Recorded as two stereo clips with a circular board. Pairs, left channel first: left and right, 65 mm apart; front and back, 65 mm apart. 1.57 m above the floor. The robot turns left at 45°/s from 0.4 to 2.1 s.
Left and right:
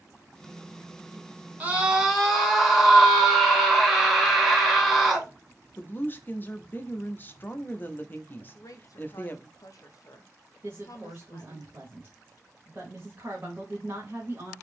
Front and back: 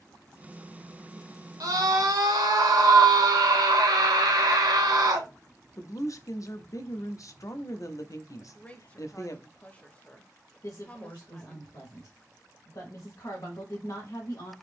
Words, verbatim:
Ah! The Blueskins are bigger and stronger than the Pinkies. Great for if they have pleasure, sir. This, of course, was unpleasant. But Missus Carbuncle did not have the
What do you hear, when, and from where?
1.6 s a scream: 155° right, 1.2 m; by 5.3 s 175° right, 1.2 m
5.8 s a woman speaking: 35° left, 0.5 m
8.4 s a woman speaking: 70° left, 0.7 m
10.6 s a woman speaking: 30° right, 1.2 m